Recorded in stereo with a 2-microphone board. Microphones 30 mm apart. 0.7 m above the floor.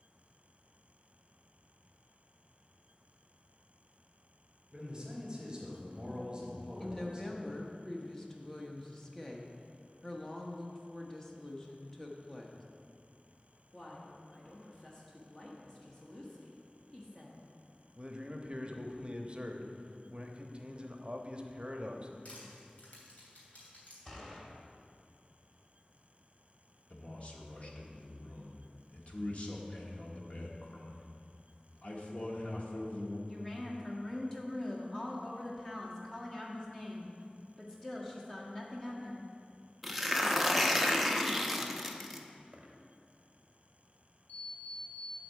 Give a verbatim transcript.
When the sciences of morals and politics... In November, previous to William's escape, her long-looked-for dissolution took place. Why, I don't profess to like Mister Zaluski, he said. When the dream appears openly absurd, when it contains an obvious paradox, the monster rushed into the room and threw himself down on the bed, crying. I fled half over the room. He ran from room to room, all over the palace, calling out his name, but still she saw nothing of him.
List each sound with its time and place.
4.7 s a man speaking: 20° right (ahead or behind), 3 m
6.8 s a woman speaking: 20° left (ahead or behind), 1.0 m
13.7 s a woman speaking: 25° left (ahead or behind), 1.4 m
18.0 s a man speaking: 40° right (ahead or behind), 0.8 m
22.2 s crushing: 50° left (ahead or behind), 3 m
24.1 s a gunshot: 15° left (ahead or behind), 1.5 m
26.9 s a man speaking: 40° left (ahead or behind), 1.3 m
33.3 s a woman speaking: 20° left (ahead or behind), 1.6 m
39.8 s tearing paper: 5° right (ahead or behind), 0.7 m
42.5 s a dropped coin: 35° right (ahead or behind), 1.0 m
44.3 s an alarm clock: 60° left (ahead or behind), 3.5 m